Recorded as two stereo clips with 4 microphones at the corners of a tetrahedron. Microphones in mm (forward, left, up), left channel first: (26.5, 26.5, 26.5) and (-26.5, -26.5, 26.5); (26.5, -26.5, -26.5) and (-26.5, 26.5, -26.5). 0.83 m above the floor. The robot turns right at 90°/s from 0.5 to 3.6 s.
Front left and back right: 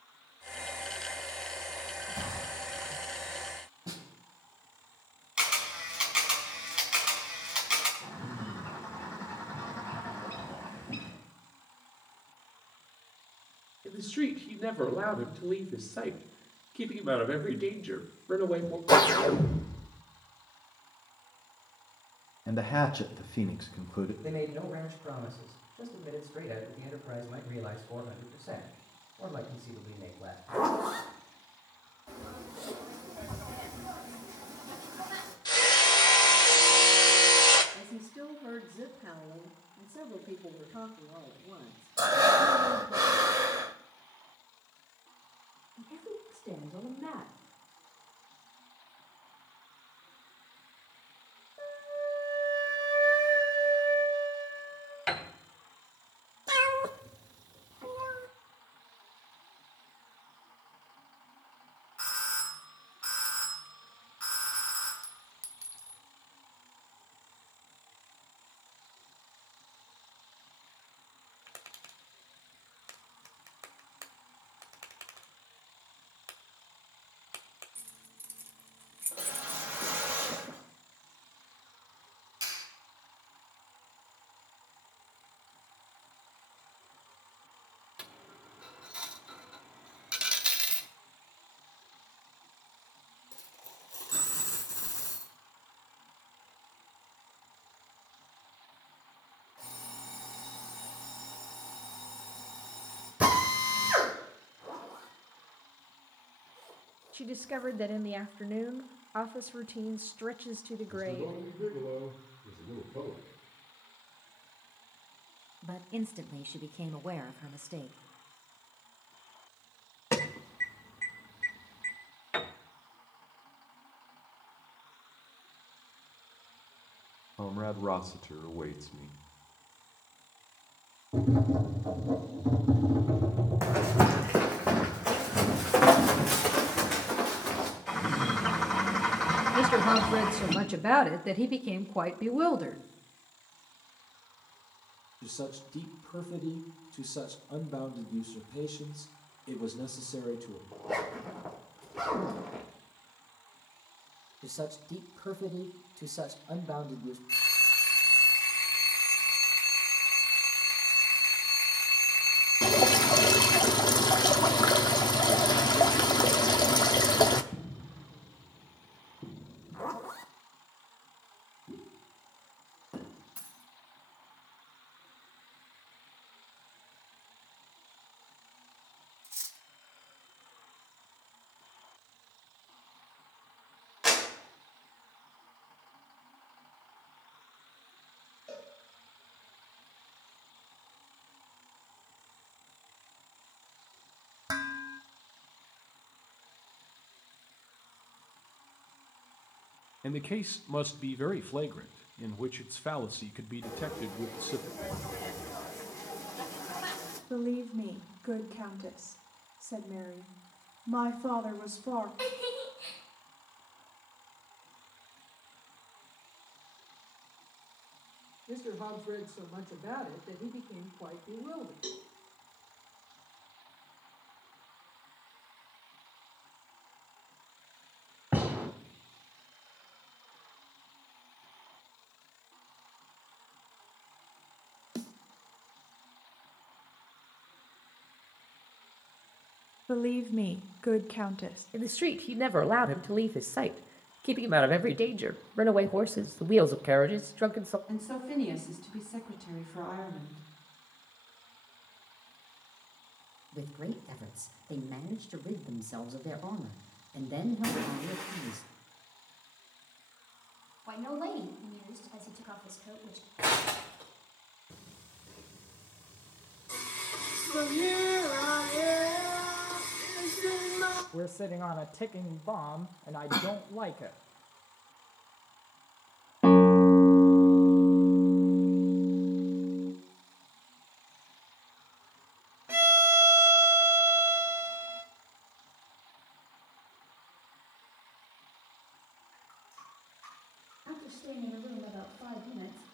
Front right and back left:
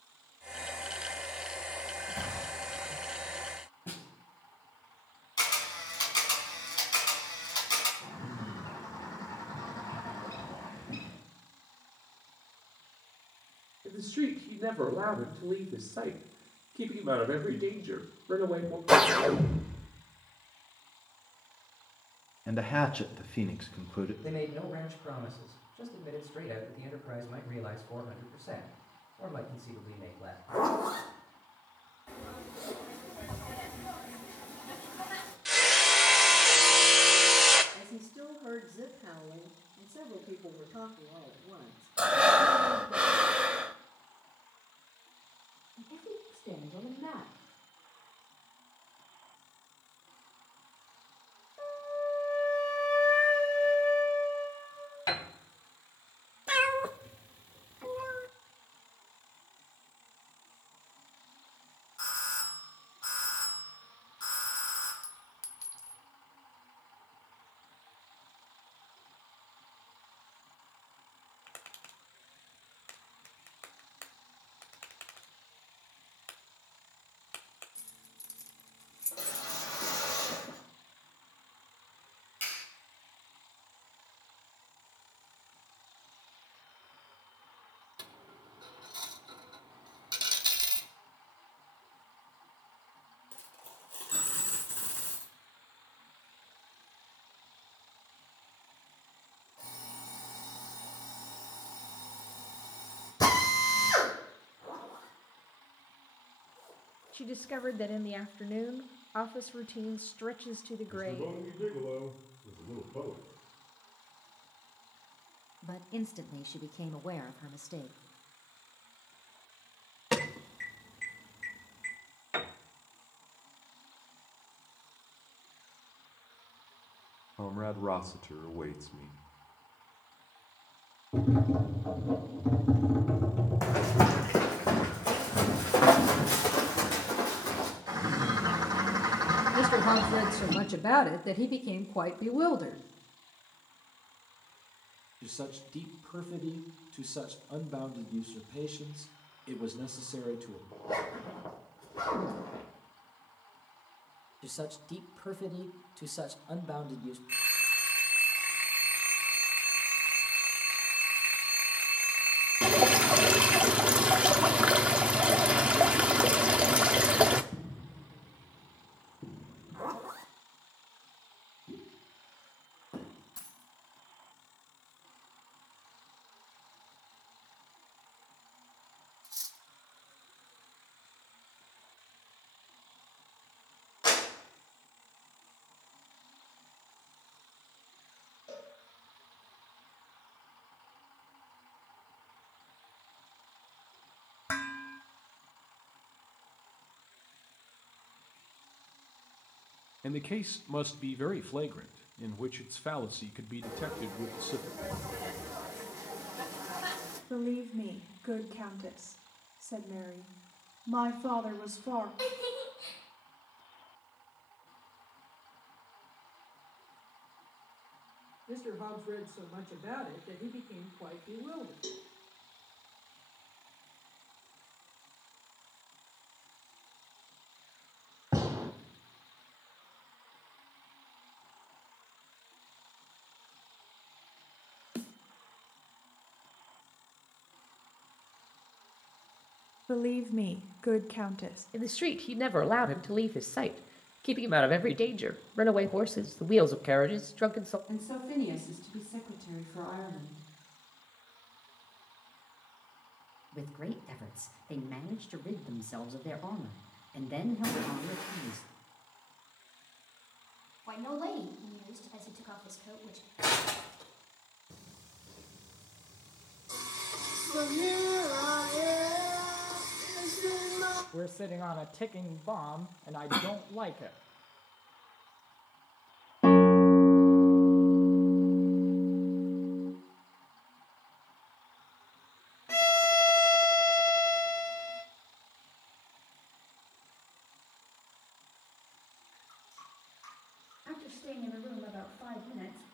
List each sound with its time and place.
2.2 s a gunshot: 155° right, 4 m; by 2.5 s 125° right, 4 m
3.9 s a snare drum: 110° right, 4 m
5.4 s a camera shutter: 60° right, 3.5 m
8.0 s a bird: 10° right, 6.5 m
13.8 s a woman speaking: 125° left, 1.8 m
18.9 s a whoosh: 55° left, 0.9 m
22.5 s a man speaking: 30° left, 0.9 m
24.2 s a man speaking: 75° right, 5.5 m
30.5 s a zipper: 55° right, 5 m
32.1 s frying: 110° right, 1.8 m
35.5 s hammering: 45° left, 1.1 m
37.7 s a woman speaking: 170° left, 1.6 m
42.0 s breathing: 150° right, 0.9 m
45.8 s a woman speaking: 50° right, 3 m
51.6 s a flute: 20° left, 1.6 m
55.1 s a piano: 35° right, 1.5 m
56.5 s a cat meowing: 155° right, 0.7 m
62.0 s a doorbell: 30° right, 5 m
65.0 s a clink: 90° right, 0.9 m
71.5 s tapping: 100° right, 1.1 m
77.8 s keys jangling: 80° right, 0.7 m
79.1 s a whoosh: 75° right, 1.1 m
82.4 s a clap: 110° right, 3.5 m
88.0 s a dropped coin: 150° left, 0.7 m
93.3 s a dropped coin: 10° left, 1.4 m
99.6 s an alarm clock: 40° right, 8 m
103.2 s a drill: 65° right, 4 m
104.6 s a zipper: 40° right, 6 m
107.1 s a woman speaking: 90° right, 0.6 m
110.9 s a man speaking: 115° right, 3 m
115.6 s a woman speaking: 80° right, 0.8 m
120.1 s an alarm: 45° left, 1.0 m
122.3 s a piano: 105° left, 0.8 m
127.4 s a man speaking: 5° left, 1.0 m
131.1 s tapping: 125° right, 3 m
133.6 s running footsteps: 85° right, 3 m; by 137.7 s 35° right, 6 m
137.9 s a bird: 130° left, 2.5 m
139.6 s a woman speaking: 60° right, 0.9 m
145.2 s a man speaking: 60° left, 1.3 m
150.7 s a zipper: 45° right, 3 m
154.4 s a man speaking: 135° right, 1.0 m
157.3 s a phone ringing: 75° left, 1.0 m
162.6 s dripping: 60° left, 0.6 m
167.5 s footsteps: 50° left, 1.2 m; by 169.9 s 20° right, 3 m
169.7 s a zipper: 90° left, 0.8 m
171.7 s a pop: 45° right, 7.5 m
173.4 s a dropped coin: 65° right, 7.5 m
179.2 s cutlery clinking: 170° left, 0.6 m
184.0 s a clap: 50° right, 3 m
188.5 s a cowbell: 35° right, 5.5 m
194.5 s dishes clattering: 105° right, 0.8 m
200.0 s a man speaking: straight ahead, 0.6 m
203.6 s frying: 90° left, 1.2 m
207.3 s a woman speaking: 175° left, 1.7 m
212.2 s a giggle: 10° right, 5.5 m
218.5 s a woman speaking: 175° right, 2.5 m
221.8 s a cowbell: 65° right, 1.6 m
228.3 s a gunshot: 165° left, 2.5 m
234.9 s a snare drum: 160° right, 0.6 m
239.9 s a woman speaking: 5° right, 0.5 m
241.7 s a woman speaking: 110° right, 0.6 m
247.9 s a woman speaking: 40° right, 5.5 m
253.5 s a man speaking: 120° right, 1.3 m
257.6 s a splash: 40° right, 6 m
260.9 s a woman speaking: 80° right, 5 m
263.4 s crushing: 70° right, 6 m
264.7 s singing: 105° left, 1.2 m
271.1 s a man speaking: 20° left, 0.5 m
273.3 s a cough: 15° left, 0.8 m
276.4 s a guitar: 20° right, 1.3 m
282.7 s a violin: 90° right, 1.0 m
289.3 s a running tap: 10° right, 7 m
290.9 s a woman speaking: 130° right, 3.5 m